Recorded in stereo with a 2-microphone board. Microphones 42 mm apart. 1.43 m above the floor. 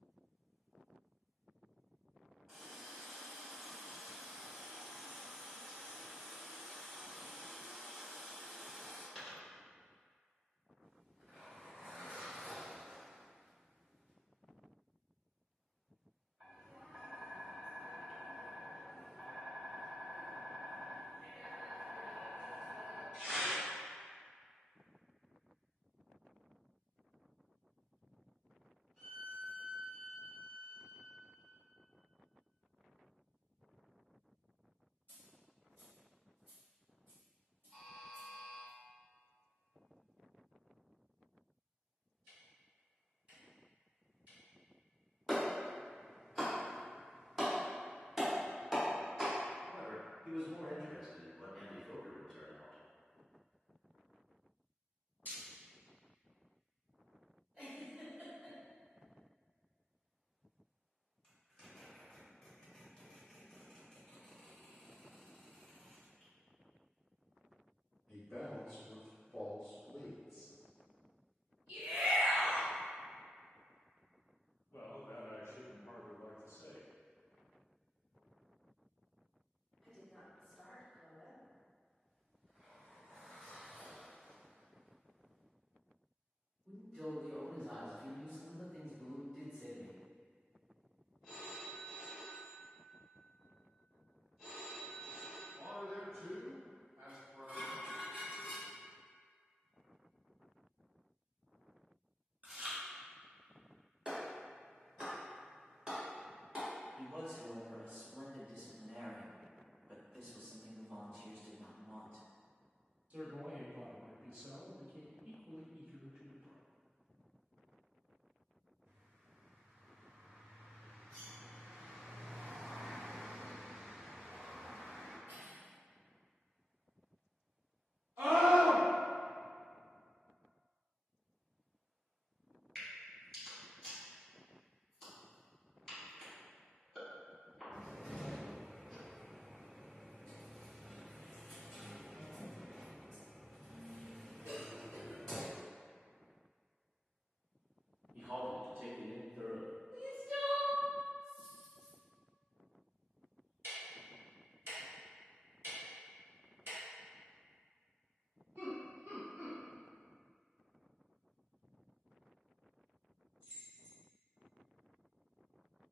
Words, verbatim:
He was more interested in what Andy Fokker would turn out. A bounce with false weights. Yeah! Well, that I shouldn't hardly like to say. I did not start, however. We told the owners I was few some of the things Blue did say to me. Are there two? Asked Brian. He was, however, a splendid disciplinarian. But this was something the volunteers did not want. Sir Gawain thought it might be so, and became equally eager to depart. He halted to take it in thoroughly. Please don't!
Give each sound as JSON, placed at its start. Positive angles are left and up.
{"t": 2.5, "sound": "a running tap", "side_deg": -15, "distance_m": 0.9}
{"t": 9.2, "sound": "a dropped coin", "side_deg": -10, "distance_m": 0.9}
{"t": 10.8, "sound": "a zipper", "side_deg": -30, "distance_m": 1.8}
{"t": 16.4, "sound": "tapping", "side_deg": -20, "distance_m": 0.8}
{"t": 23.1, "sound": "tearing paper", "side_deg": -35, "distance_m": 1.0}
{"t": 29.0, "sound": "a violin", "side_deg": 20, "distance_m": 0.6}
{"t": 35.1, "sound": "a dropped coin", "side_deg": -45, "distance_m": 1.1}
{"t": 37.7, "sound": "a buzzer", "side_deg": 10, "distance_m": 0.7}
{"t": 42.3, "sound": "ticking", "side_deg": -35, "distance_m": 1.9}
{"t": 45.3, "sound": "a clap", "side_deg": -5, "distance_m": 0.9}
{"t": 49.7, "sound": "a man speaking", "side_deg": -5, "distance_m": 1.0}
{"t": 55.2, "sound": "frying", "side_deg": -55, "distance_m": 1.3}
{"t": 57.6, "sound": "a giggle", "side_deg": -35, "distance_m": 1.6}
{"t": 61.2, "sound": "a zipper", "side_deg": 20, "distance_m": 1.1}
{"t": 68.1, "sound": "a man speaking", "side_deg": 15, "distance_m": 0.9}
{"t": 71.7, "sound": "a shout", "side_deg": -35, "distance_m": 1.1}
{"t": 74.7, "sound": "a man speaking", "side_deg": 85, "distance_m": 0.5}
{"t": 79.8, "sound": "a woman speaking", "side_deg": 5, "distance_m": 1.5}
{"t": 82.1, "sound": "a zipper", "side_deg": -25, "distance_m": 1.2}
{"t": 86.7, "sound": "a man speaking", "side_deg": -30, "distance_m": 1.8}
{"t": 91.2, "sound": "a phone ringing", "side_deg": 0, "distance_m": 1.0}
{"t": 95.5, "sound": "a man speaking", "side_deg": -80, "distance_m": 1.3}
{"t": 97.1, "sound": "dishes clattering", "side_deg": -50, "distance_m": 1.9}
{"t": 102.4, "sound": "chewing", "side_deg": -30, "distance_m": 0.6}
{"t": 104.0, "sound": "a clap", "side_deg": -25, "distance_m": 1.0}
{"t": 107.0, "sound": "a man speaking", "side_deg": -45, "distance_m": 1.0}
{"t": 113.1, "sound": "a man speaking", "side_deg": -35, "distance_m": 1.0}
{"t": 118.9, "sound": "a bird", "side_deg": -45, "distance_m": 0.6}
{"t": 125.3, "sound": "cutlery clinking", "side_deg": -60, "distance_m": 1.3}
{"t": 128.2, "sound": "a scream", "side_deg": -80, "distance_m": 1.0}
{"t": 132.8, "sound": "a crack", "side_deg": 10, "distance_m": 1.8}
{"t": 137.7, "sound": "a cupboard door", "side_deg": 10, "distance_m": 1.1}
{"t": 144.4, "sound": "a cough", "side_deg": -65, "distance_m": 0.9}
{"t": 148.1, "sound": "a man speaking", "side_deg": -50, "distance_m": 1.0}
{"t": 149.9, "sound": "crying", "side_deg": -40, "distance_m": 0.6}
{"t": 151.2, "sound": "a dropped coin", "side_deg": -15, "distance_m": 0.9}
{"t": 153.6, "sound": "ticking", "side_deg": -75, "distance_m": 0.9}
{"t": 158.6, "sound": "laughter", "side_deg": -80, "distance_m": 1.2}
{"t": 163.4, "sound": "keys jangling", "side_deg": -35, "distance_m": 1.4}